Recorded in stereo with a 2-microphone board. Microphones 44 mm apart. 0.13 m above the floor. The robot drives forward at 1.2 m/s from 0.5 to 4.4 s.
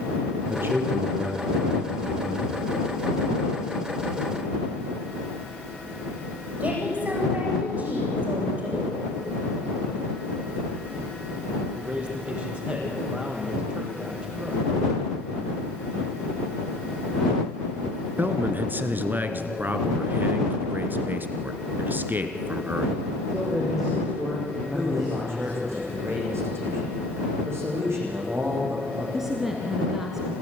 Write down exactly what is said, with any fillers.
Getting some random keys, okay? Raise the patient's head, allowing you to turn back to Feldman had set his legs to the problem for heading to the great spaceport and escape from Earth. The solution of all. This event had a gospel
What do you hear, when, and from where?
0.5 s a man speaking: 55° right (ahead or behind), 5 m; by 2.7 s 70° right (ahead or behind), 4.5 m
6.6 s a woman speaking: 35° right (ahead or behind), 9.5 m
11.8 s a man speaking: 30° right (ahead or behind), 5 m
18.2 s a man speaking: 45° right (ahead or behind), 1.8 m
23.3 s a man speaking: 5° right (ahead or behind), 6.5 m
24.7 s a man speaking: 80° right, 7.5 m
29.1 s a woman speaking: 10° right (ahead or behind), 1.9 m